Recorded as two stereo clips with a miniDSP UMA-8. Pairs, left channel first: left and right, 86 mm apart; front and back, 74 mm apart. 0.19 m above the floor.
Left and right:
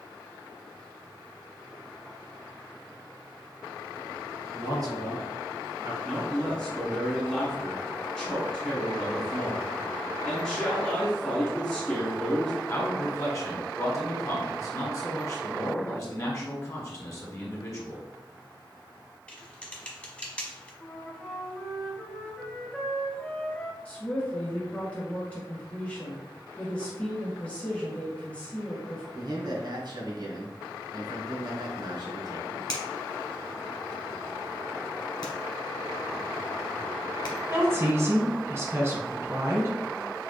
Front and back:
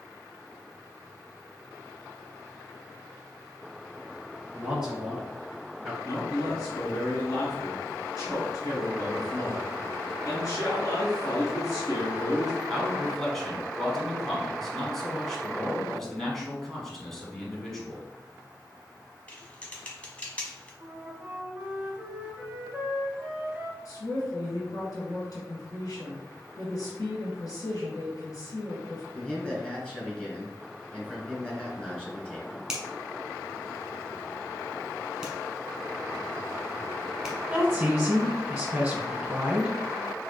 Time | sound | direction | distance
4.5 | a man speaking | 90° right | 2.0 m
6.0 | a man speaking | 10° left | 1.6 m
12.7 | a man speaking | 80° left | 1.4 m
19.3 | typing on a keyboard | 35° left | 0.9 m
20.8 | a flute | 145° left | 1.2 m
23.9 | a woman speaking | 20° left | 1.9 m
29.1 | a man speaking | 80° right | 1.9 m
32.7 | a finger snap | 100° left | 1.2 m
37.5 | a woman speaking | 100° right | 1.5 m